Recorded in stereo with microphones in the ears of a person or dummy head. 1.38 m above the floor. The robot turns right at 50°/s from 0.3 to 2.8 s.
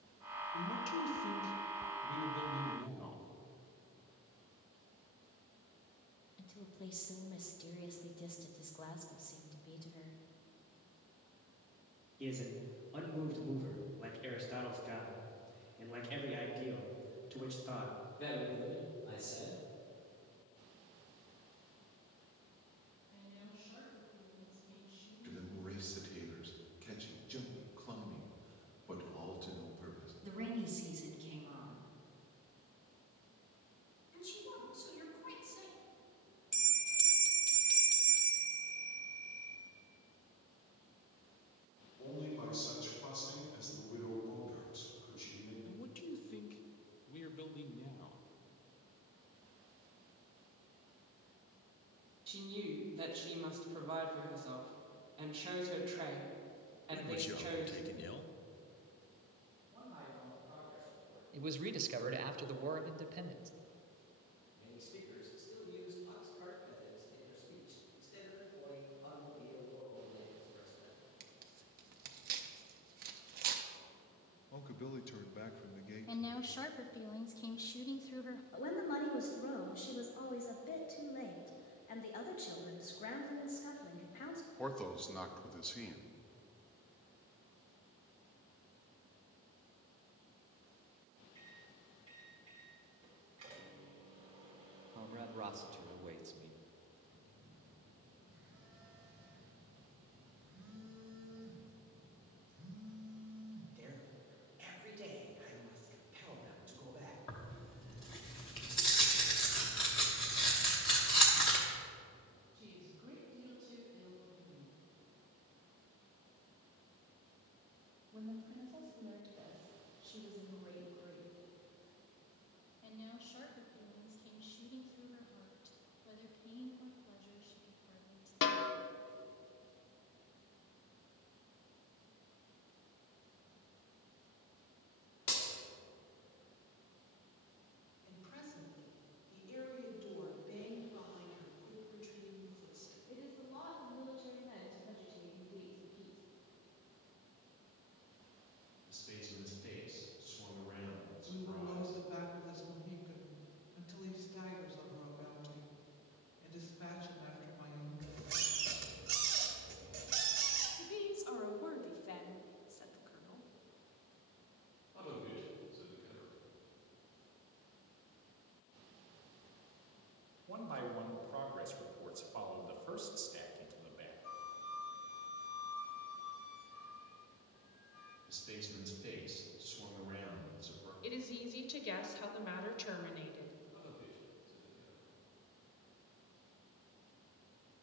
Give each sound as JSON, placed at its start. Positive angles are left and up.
{"t": 0.5, "sound": "a man speaking", "azimuth_deg": 60, "distance_m": 1.3}
{"t": 6.4, "sound": "a woman speaking", "side_deg": 25, "distance_m": 0.9}
{"t": 12.2, "sound": "a man speaking", "side_deg": 5, "distance_m": 2.5}
{"t": 18.2, "sound": "a man speaking", "side_deg": 35, "distance_m": 2.5}
{"t": 23.1, "sound": "a woman speaking", "side_deg": 50, "distance_m": 2.0}
{"t": 25.2, "sound": "a man speaking", "side_deg": 10, "distance_m": 1.8}
{"t": 30.2, "sound": "a woman speaking", "side_deg": -35, "distance_m": 2.0}
{"t": 34.1, "sound": "a woman speaking", "side_deg": 85, "distance_m": 3.0}
{"t": 36.5, "sound": "a bell", "side_deg": 0, "distance_m": 1.5}
{"t": 42.0, "sound": "a man speaking", "side_deg": 60, "distance_m": 3.5}
{"t": 45.6, "sound": "a man speaking", "side_deg": 45, "distance_m": 0.6}
{"t": 52.3, "sound": "a woman speaking", "side_deg": -25, "distance_m": 1.6}
{"t": 56.9, "sound": "a man speaking", "side_deg": 55, "distance_m": 0.6}
{"t": 59.7, "sound": "a man speaking", "side_deg": -25, "distance_m": 2.5}
{"t": 61.3, "sound": "a man speaking", "side_deg": -45, "distance_m": 0.6}
{"t": 64.6, "sound": "a man speaking", "side_deg": 75, "distance_m": 3.5}
{"t": 71.2, "sound": "tearing paper", "side_deg": -45, "distance_m": 0.6}
{"t": 74.5, "sound": "a man speaking", "side_deg": 45, "distance_m": 0.6}
{"t": 76.1, "sound": "a woman speaking", "side_deg": 20, "distance_m": 0.5}
{"t": 78.5, "sound": "a woman speaking", "side_deg": 45, "distance_m": 0.8}
{"t": 84.6, "sound": "a man speaking", "side_deg": 5, "distance_m": 0.5}
{"t": 91.3, "sound": "a microwave", "side_deg": -30, "distance_m": 1.7}
{"t": 95.0, "sound": "a man speaking", "side_deg": -35, "distance_m": 0.7}
{"t": 97.1, "sound": "a phone buzzing", "side_deg": -5, "distance_m": 1.2}
{"t": 103.8, "sound": "a woman speaking", "side_deg": -5, "distance_m": 3.0}
{"t": 107.3, "sound": "tearing paper", "side_deg": 20, "distance_m": 0.9}
{"t": 112.5, "sound": "a woman speaking", "side_deg": -15, "distance_m": 1.8}
{"t": 118.1, "sound": "a woman speaking", "side_deg": -20, "distance_m": 1.9}
{"t": 122.8, "sound": "a woman speaking", "side_deg": 35, "distance_m": 0.7}
{"t": 128.4, "sound": "a snare drum", "side_deg": 60, "distance_m": 0.7}
{"t": 135.3, "sound": "breaking glass", "side_deg": 60, "distance_m": 1.2}
{"t": 138.1, "sound": "a woman speaking", "side_deg": 80, "distance_m": 3.0}
{"t": 143.1, "sound": "a woman speaking", "side_deg": 35, "distance_m": 1.3}
{"t": 148.9, "sound": "a man speaking", "side_deg": 45, "distance_m": 2.5}
{"t": 151.3, "sound": "a woman speaking", "side_deg": 75, "distance_m": 2.5}
{"t": 158.0, "sound": "a squeak", "side_deg": -55, "distance_m": 1.3}
{"t": 160.8, "sound": "a woman speaking", "side_deg": 80, "distance_m": 1.0}
{"t": 164.9, "sound": "a man speaking", "side_deg": 35, "distance_m": 3.0}
{"t": 170.5, "sound": "a man speaking", "side_deg": -65, "distance_m": 1.4}
{"t": 174.2, "sound": "a flute", "side_deg": 55, "distance_m": 0.9}
{"t": 178.3, "sound": "a man speaking", "side_deg": -30, "distance_m": 2.0}
{"t": 181.0, "sound": "a woman speaking", "side_deg": 55, "distance_m": 0.9}
{"t": 183.7, "sound": "a man speaking", "side_deg": 80, "distance_m": 2.0}